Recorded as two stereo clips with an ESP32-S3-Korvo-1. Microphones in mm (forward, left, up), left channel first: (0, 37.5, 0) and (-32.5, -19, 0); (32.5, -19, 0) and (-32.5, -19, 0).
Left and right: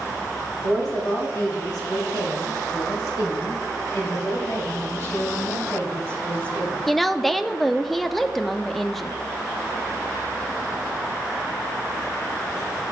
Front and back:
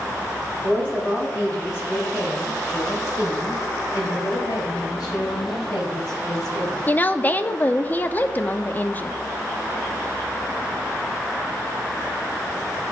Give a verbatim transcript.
Voice above eighties were thin, very skinny, and below ninety, sharing one fragrance with his widow. You know, Daniel Boone, he had lived among the Injuns.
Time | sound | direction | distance
0.6 | a woman speaking | 65° left | 5 m
6.9 | a woman speaking | 20° right | 0.6 m